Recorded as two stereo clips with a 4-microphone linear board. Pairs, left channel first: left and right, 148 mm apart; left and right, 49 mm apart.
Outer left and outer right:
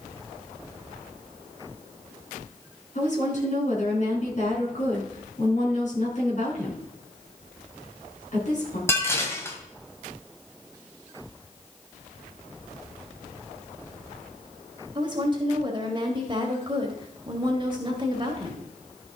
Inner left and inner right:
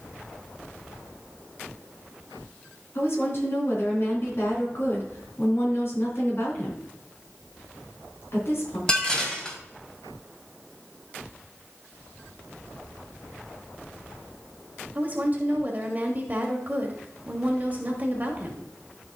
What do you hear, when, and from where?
3.0 s a woman speaking: 55° left (ahead or behind), 4 m
8.9 s dishes clattering: 15° left (ahead or behind), 1.6 m
14.9 s a woman speaking: 30° right (ahead or behind), 1.6 m